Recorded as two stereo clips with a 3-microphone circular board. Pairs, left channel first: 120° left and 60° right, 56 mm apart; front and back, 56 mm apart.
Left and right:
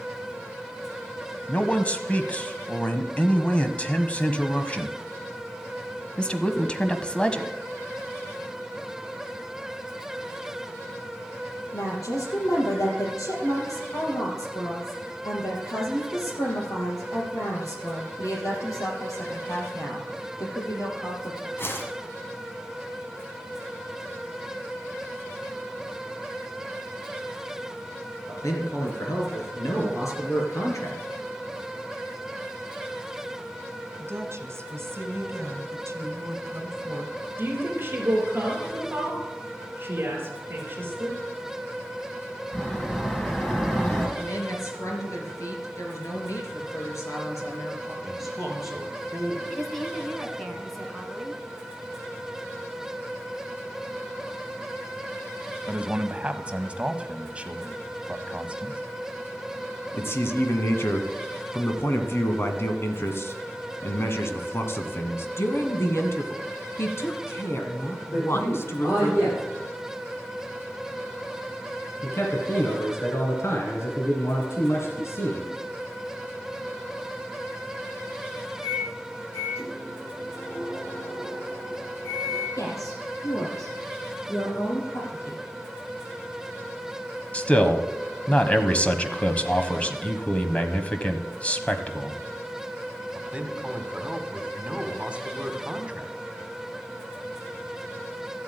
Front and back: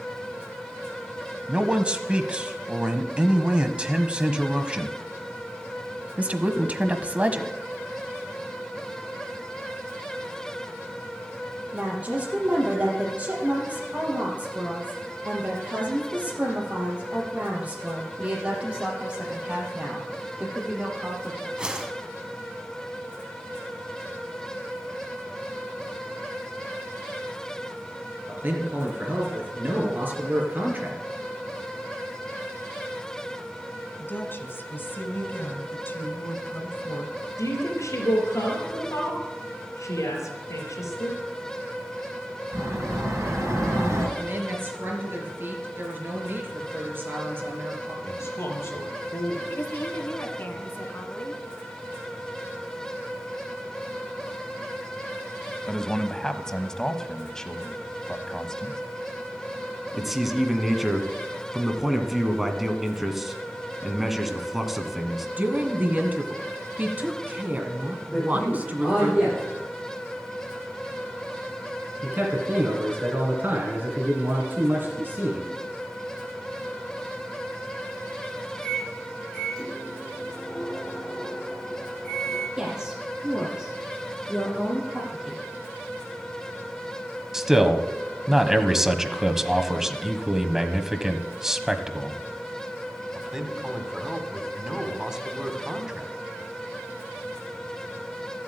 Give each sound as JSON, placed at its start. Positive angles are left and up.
{"t": 1.5, "sound": "a man speaking", "azimuth_deg": 145, "distance_m": 1.3}
{"t": 6.2, "sound": "a woman speaking", "azimuth_deg": 165, "distance_m": 1.1}
{"t": 11.7, "sound": "a woman speaking", "azimuth_deg": 115, "distance_m": 5.5}
{"t": 18.2, "sound": "a woman speaking", "azimuth_deg": 110, "distance_m": 5.5}
{"t": 21.6, "sound": "a whoosh", "azimuth_deg": 115, "distance_m": 1.7}
{"t": 28.3, "sound": "a man speaking", "azimuth_deg": 130, "distance_m": 4.5}
{"t": 34.0, "sound": "a woman speaking", "azimuth_deg": -35, "distance_m": 2.0}
{"t": 37.4, "sound": "a woman speaking", "azimuth_deg": -10, "distance_m": 3.5}
{"t": 42.5, "sound": "a bird", "azimuth_deg": -160, "distance_m": 3.5}
{"t": 44.2, "sound": "a woman speaking", "azimuth_deg": 135, "distance_m": 4.5}
{"t": 48.0, "sound": "a man speaking", "azimuth_deg": 20, "distance_m": 4.0}
{"t": 49.5, "sound": "a woman speaking", "azimuth_deg": 35, "distance_m": 2.0}
{"t": 55.7, "sound": "a man speaking", "azimuth_deg": -60, "distance_m": 1.1}
{"t": 59.9, "sound": "a man speaking", "azimuth_deg": 95, "distance_m": 1.8}
{"t": 65.4, "sound": "a woman speaking", "azimuth_deg": 135, "distance_m": 2.0}
{"t": 68.1, "sound": "a man speaking", "azimuth_deg": 110, "distance_m": 8.5}
{"t": 72.0, "sound": "a man speaking", "azimuth_deg": 135, "distance_m": 2.0}
{"t": 78.6, "sound": "a microwave", "azimuth_deg": 85, "distance_m": 8.5}
{"t": 82.6, "sound": "a woman speaking", "azimuth_deg": 105, "distance_m": 6.0}
{"t": 87.3, "sound": "a man speaking", "azimuth_deg": 110, "distance_m": 1.1}
{"t": 93.2, "sound": "a man speaking", "azimuth_deg": -110, "distance_m": 1.6}